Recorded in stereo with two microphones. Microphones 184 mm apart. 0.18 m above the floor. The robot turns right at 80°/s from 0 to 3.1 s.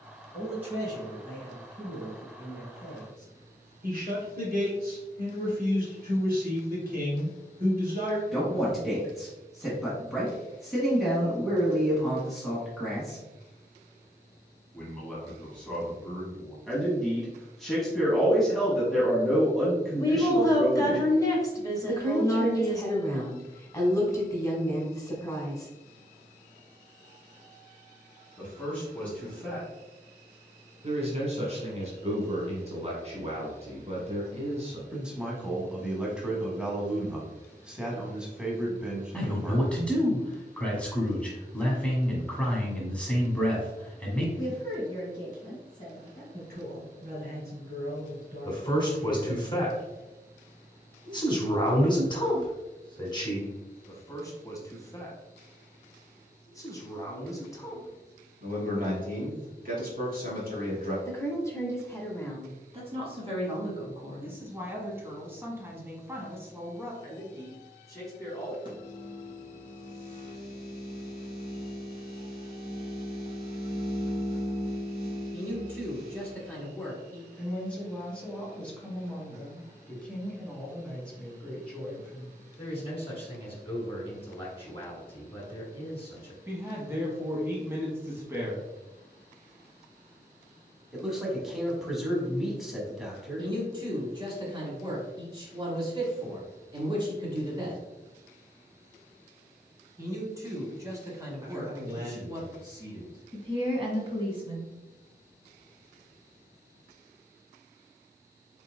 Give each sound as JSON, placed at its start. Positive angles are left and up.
{"t": 0.3, "sound": "a man speaking", "azimuth_deg": 170, "distance_m": 1.9}
{"t": 3.8, "sound": "a man speaking", "side_deg": -55, "distance_m": 2.0}
{"t": 8.3, "sound": "a man speaking", "side_deg": 0, "distance_m": 1.3}
{"t": 14.7, "sound": "a man speaking", "side_deg": 5, "distance_m": 1.4}
{"t": 16.7, "sound": "a man speaking", "side_deg": 0, "distance_m": 1.1}
{"t": 20.0, "sound": "a woman speaking", "side_deg": 20, "distance_m": 1.2}
{"t": 21.9, "sound": "a woman speaking", "side_deg": 15, "distance_m": 1.4}
{"t": 28.4, "sound": "a man speaking", "side_deg": 10, "distance_m": 1.6}
{"t": 30.8, "sound": "a man speaking", "side_deg": -35, "distance_m": 1.2}
{"t": 34.9, "sound": "a man speaking", "side_deg": -5, "distance_m": 1.0}
{"t": 39.1, "sound": "a man speaking", "side_deg": 5, "distance_m": 1.4}
{"t": 44.4, "sound": "a woman speaking", "side_deg": 20, "distance_m": 2.0}
{"t": 46.3, "sound": "a man speaking", "side_deg": -55, "distance_m": 2.0}
{"t": 48.5, "sound": "a man speaking", "side_deg": 25, "distance_m": 1.3}
{"t": 53.9, "sound": "a man speaking", "side_deg": 20, "distance_m": 1.0}
{"t": 58.4, "sound": "a man speaking", "side_deg": -55, "distance_m": 2.0}
{"t": 61.0, "sound": "a woman speaking", "side_deg": 15, "distance_m": 1.0}
{"t": 62.7, "sound": "a woman speaking", "side_deg": -30, "distance_m": 1.5}
{"t": 64.2, "sound": "a woman speaking", "side_deg": -10, "distance_m": 1.2}
{"t": 67.0, "sound": "a man speaking", "side_deg": 20, "distance_m": 1.4}
{"t": 68.7, "sound": "a microwave", "side_deg": -25, "distance_m": 1.9}
{"t": 75.3, "sound": "a man speaking", "side_deg": 10, "distance_m": 1.0}
{"t": 77.4, "sound": "a woman speaking", "side_deg": 5, "distance_m": 1.6}
{"t": 82.6, "sound": "a man speaking", "side_deg": 30, "distance_m": 1.2}
{"t": 86.5, "sound": "a man speaking", "side_deg": -15, "distance_m": 1.1}
{"t": 90.9, "sound": "a man speaking", "side_deg": 0, "distance_m": 1.1}
{"t": 93.4, "sound": "a man speaking", "side_deg": -25, "distance_m": 1.3}
{"t": 100.0, "sound": "a man speaking", "side_deg": -20, "distance_m": 1.1}
{"t": 101.4, "sound": "a man speaking", "side_deg": -25, "distance_m": 1.8}
{"t": 103.3, "sound": "a woman speaking", "side_deg": -30, "distance_m": 1.7}